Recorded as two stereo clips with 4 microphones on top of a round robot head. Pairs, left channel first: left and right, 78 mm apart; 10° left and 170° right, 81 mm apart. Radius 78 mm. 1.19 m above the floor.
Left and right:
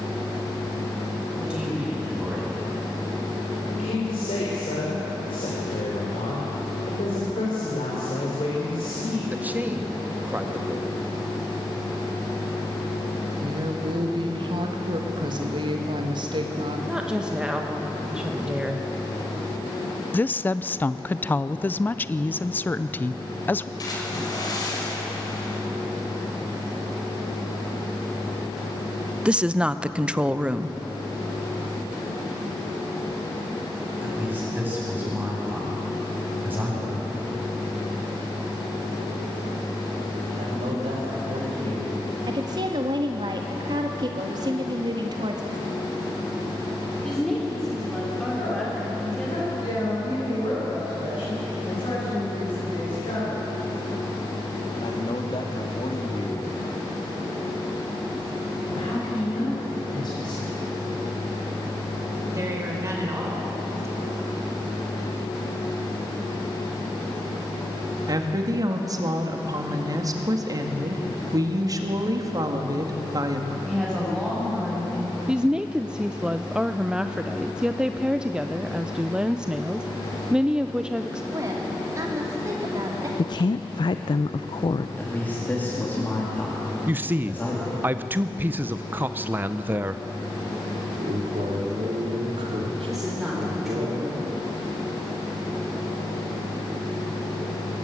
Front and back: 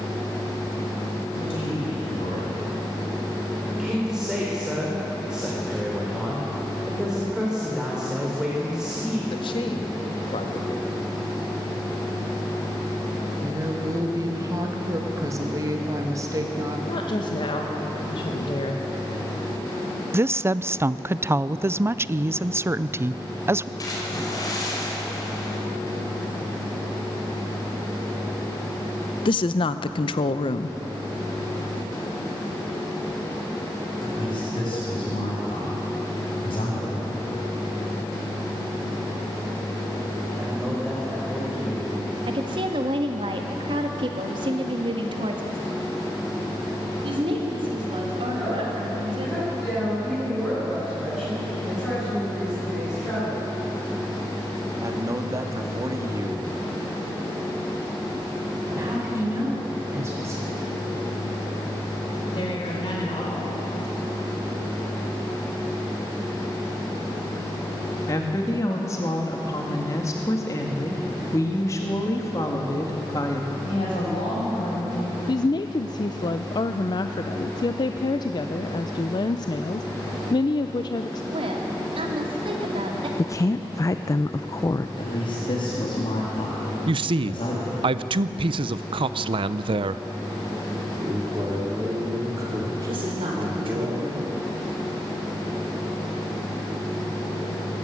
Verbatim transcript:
"What do you mean, Flora?" "You came to say, sir," the secretary went on, "that there's a person downstairs waiting to see the chain," cried the lawyer. "There will be hard work presently, if I mistake not." "Not just now. I shouldn't dare." This Zeb Stump could tell with as much ease and certainty as "This is not the control room." At least this was my thought, as I thought. I could see in the waning light a crowd of people who seemed to be moving towards us. His name is Alright. Yeah, people were about to action. They tried to increase the day's traffic. I've known that for forty years. How can you know? It's just they're your companion. After the onslaught upon the nest was ended, we usually followed it by a... He has a long arm. These naked sea slugs are hermaphrodites, yet they pair together, as do land snails, many of which I've explained. We can't fight them, of course. At least this was my thought. You see, I've two pieces of copse land there. This is not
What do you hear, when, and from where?
1.4 s a man speaking: 15° right, 8 m; by 3.6 s 30° right, 8 m
3.7 s a man speaking: 105° left, 3.5 m
9.3 s a man speaking: 20° right, 1.6 m
13.4 s a woman speaking: 120° right, 1.8 m
16.9 s a woman speaking: 10° right, 1.6 m
20.1 s a woman speaking: 145° left, 0.5 m
23.8 s a splash: 50° left, 5 m
29.2 s a woman speaking: 15° right, 0.7 m
34.0 s a man speaking: 25° right, 8.5 m
40.4 s a man speaking: 85° right, 6 m
42.3 s a woman speaking: 135° right, 1.5 m
47.0 s a woman speaking: 175° left, 4.5 m
48.4 s a woman speaking: 105° left, 9.5 m
54.8 s a man speaking: 135° left, 1.8 m
58.7 s a man speaking: 135° left, 8 m
62.3 s a woman speaking: 35° right, 4 m
68.1 s a woman speaking: 50° right, 2 m
73.7 s a woman speaking: 15° right, 5.5 m
75.3 s a woman speaking: 10° right, 0.6 m
81.3 s a woman speaking: 150° right, 3 m
83.2 s a woman speaking: 60° left, 0.5 m
85.0 s a man speaking: 20° left, 3 m
86.9 s a man speaking: 160° right, 0.5 m
91.0 s a man speaking: 115° right, 2.5 m
92.9 s a woman speaking: straight behind, 4.5 m